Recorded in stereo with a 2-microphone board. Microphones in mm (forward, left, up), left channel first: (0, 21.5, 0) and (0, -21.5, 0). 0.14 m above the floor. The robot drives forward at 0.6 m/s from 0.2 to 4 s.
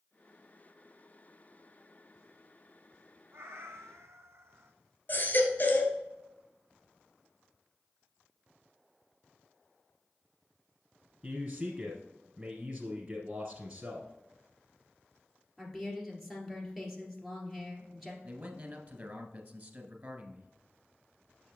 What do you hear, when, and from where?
3.3 s a cat meowing: 65° right (ahead or behind), 1.0 m; by 4.7 s 90° right, 0.9 m
5.1 s a baby crying: 40° left (ahead or behind), 1.6 m
11.2 s a man speaking: 30° right (ahead or behind), 1.3 m
15.6 s a woman speaking: 5° right (ahead or behind), 2.5 m
18.2 s a man speaking: 45° right (ahead or behind), 1.5 m